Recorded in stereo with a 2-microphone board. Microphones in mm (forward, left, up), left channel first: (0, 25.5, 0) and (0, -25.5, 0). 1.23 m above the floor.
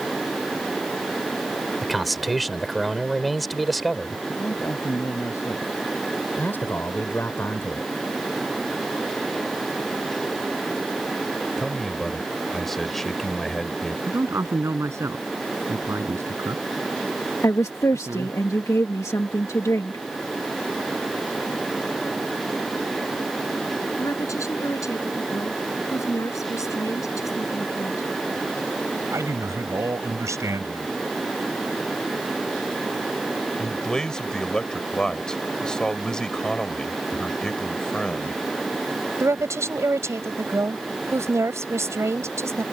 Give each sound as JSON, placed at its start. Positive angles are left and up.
{"t": 1.8, "sound": "a man speaking", "side_deg": 0}
{"t": 4.3, "sound": "a man speaking", "side_deg": 55}
{"t": 6.4, "sound": "a man speaking", "side_deg": 40}
{"t": 11.6, "sound": "a man speaking", "side_deg": 5}
{"t": 14.1, "sound": "a man speaking", "side_deg": -65}
{"t": 17.4, "sound": "a woman speaking", "side_deg": 80}
{"t": 24.0, "sound": "a woman speaking", "side_deg": 90}
{"t": 29.1, "sound": "a man speaking", "side_deg": -80}
{"t": 33.6, "sound": "a man speaking", "side_deg": 10}
{"t": 39.2, "sound": "a woman speaking", "side_deg": -65}